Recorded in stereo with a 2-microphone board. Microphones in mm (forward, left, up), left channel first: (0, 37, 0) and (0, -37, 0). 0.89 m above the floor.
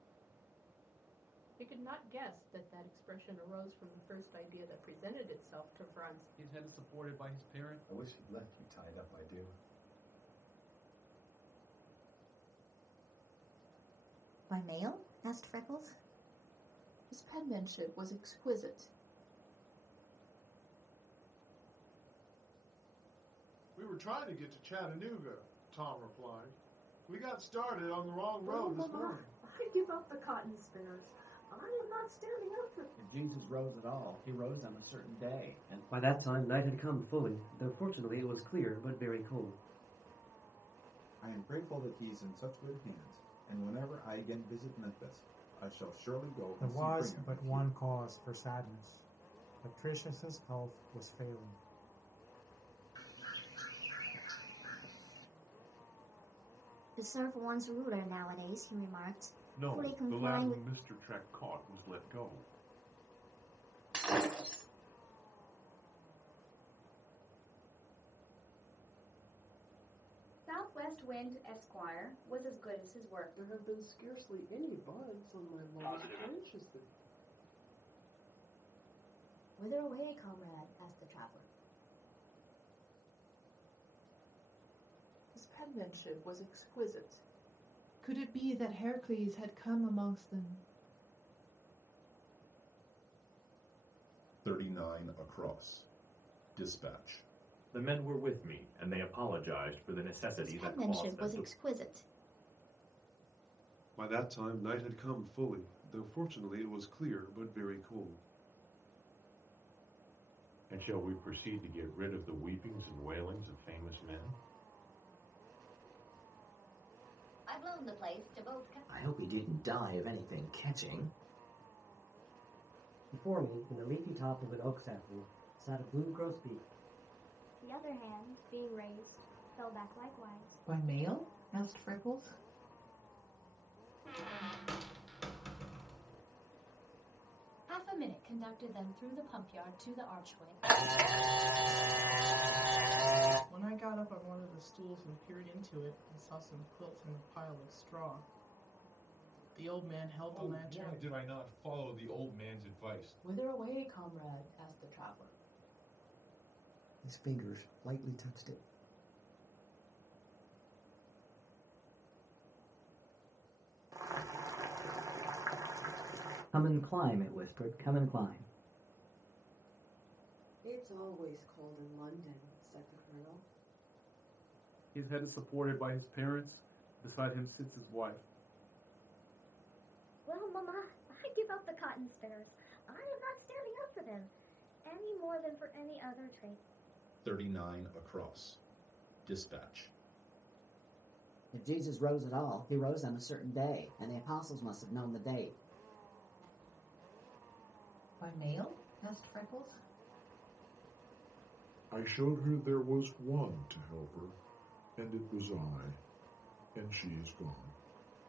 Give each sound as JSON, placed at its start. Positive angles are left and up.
{"t": 1.6, "sound": "a woman speaking", "side_deg": -35, "distance_m": 0.9}
{"t": 6.4, "sound": "a man speaking", "side_deg": -15, "distance_m": 0.8}
{"t": 7.9, "sound": "a man speaking", "side_deg": 70, "distance_m": 1.2}
{"t": 14.5, "sound": "a woman speaking", "side_deg": -50, "distance_m": 0.6}
{"t": 17.1, "sound": "a woman speaking", "side_deg": -55, "distance_m": 0.7}
{"t": 23.8, "sound": "a man speaking", "side_deg": -10, "distance_m": 0.9}
{"t": 28.5, "sound": "a woman speaking", "side_deg": -30, "distance_m": 0.9}
{"t": 33.0, "sound": "a woman speaking", "side_deg": -25, "distance_m": 1.1}
{"t": 35.9, "sound": "a man speaking", "side_deg": 25, "distance_m": 0.7}
{"t": 41.2, "sound": "a man speaking", "side_deg": 35, "distance_m": 0.6}
{"t": 46.6, "sound": "a man speaking", "side_deg": 45, "distance_m": 0.6}
{"t": 53.0, "sound": "a bird", "side_deg": 60, "distance_m": 0.6}
{"t": 57.0, "sound": "a woman speaking", "side_deg": -40, "distance_m": 0.6}
{"t": 59.6, "sound": "a man speaking", "side_deg": -25, "distance_m": 0.8}
{"t": 63.9, "sound": "breaking glass", "side_deg": -10, "distance_m": 1.1}
{"t": 70.5, "sound": "a woman speaking", "side_deg": 20, "distance_m": 1.1}
{"t": 73.4, "sound": "a woman speaking", "side_deg": 60, "distance_m": 1.2}
{"t": 75.8, "sound": "a man speaking", "side_deg": 25, "distance_m": 0.8}
{"t": 79.6, "sound": "a woman speaking", "side_deg": 45, "distance_m": 1.0}
{"t": 85.3, "sound": "a woman speaking", "side_deg": 40, "distance_m": 0.8}
{"t": 88.0, "sound": "a woman speaking", "side_deg": 0, "distance_m": 0.5}
{"t": 94.5, "sound": "a man speaking", "side_deg": 45, "distance_m": 0.8}
{"t": 97.7, "sound": "a man speaking", "side_deg": -30, "distance_m": 1.1}
{"t": 100.4, "sound": "a woman speaking", "side_deg": -10, "distance_m": 0.7}
{"t": 104.0, "sound": "a man speaking", "side_deg": -10, "distance_m": 0.8}
{"t": 110.7, "sound": "a man speaking", "side_deg": -25, "distance_m": 0.8}
{"t": 117.5, "sound": "a woman speaking", "side_deg": 10, "distance_m": 1.6}
{"t": 118.9, "sound": "a man speaking", "side_deg": -50, "distance_m": 0.7}
{"t": 123.1, "sound": "a man speaking", "side_deg": -30, "distance_m": 0.7}
{"t": 127.6, "sound": "a woman speaking", "side_deg": 25, "distance_m": 0.7}
{"t": 130.7, "sound": "a woman speaking", "side_deg": 15, "distance_m": 0.9}
{"t": 134.1, "sound": "a squeak", "side_deg": 0, "distance_m": 0.5}
{"t": 137.7, "sound": "a woman speaking", "side_deg": 5, "distance_m": 1.7}
{"t": 140.6, "sound": "a camera shutter", "side_deg": -20, "distance_m": 1.3}
{"t": 143.5, "sound": "a woman speaking", "side_deg": 5, "distance_m": 1.7}
{"t": 150.3, "sound": "a man speaking", "side_deg": 5, "distance_m": 1.7}
{"t": 153.2, "sound": "a woman speaking", "side_deg": 60, "distance_m": 1.6}
{"t": 157.0, "sound": "a man speaking", "side_deg": 50, "distance_m": 0.8}
{"t": 163.9, "sound": "boiling", "side_deg": -50, "distance_m": 0.6}
{"t": 166.5, "sound": "a man speaking", "side_deg": -25, "distance_m": 0.6}
{"t": 170.6, "sound": "a woman speaking", "side_deg": -50, "distance_m": 1.0}
{"t": 174.9, "sound": "a man speaking", "side_deg": 30, "distance_m": 0.7}
{"t": 180.3, "sound": "a woman speaking", "side_deg": 20, "distance_m": 0.5}
{"t": 187.2, "sound": "a man speaking", "side_deg": -10, "distance_m": 1.3}
{"t": 191.5, "sound": "a woman speaking", "side_deg": 50, "distance_m": 0.5}
{"t": 198.2, "sound": "a woman speaking", "side_deg": 60, "distance_m": 1.7}
{"t": 201.9, "sound": "a man speaking", "side_deg": -30, "distance_m": 0.7}